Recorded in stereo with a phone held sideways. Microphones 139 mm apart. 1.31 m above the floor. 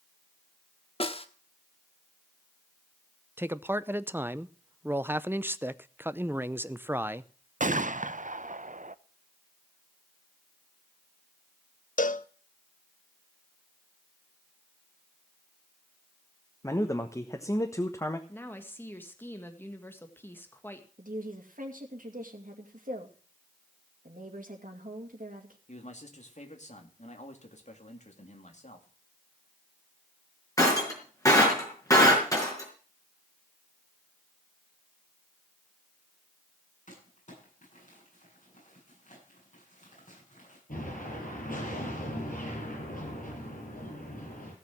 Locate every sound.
1.0 s a snare drum: 45° left (ahead or behind), 1.0 m
3.4 s a man speaking: 15° right (ahead or behind), 0.6 m
7.6 s a gunshot: 70° right (ahead or behind), 0.5 m
12.0 s a cowbell: 70° left (ahead or behind), 0.7 m
16.6 s a man speaking: 20° left (ahead or behind), 1.1 m
18.3 s a woman speaking: 15° left (ahead or behind), 1.7 m
21.0 s a woman speaking: 80° right, 2.5 m
25.7 s a man speaking: 60° left (ahead or behind), 2.5 m
30.6 s breaking glass: 25° left (ahead or behind), 4.5 m
36.9 s crumpling: 60° left (ahead or behind), 10 m
40.7 s an explosion: 80° left, 9.5 m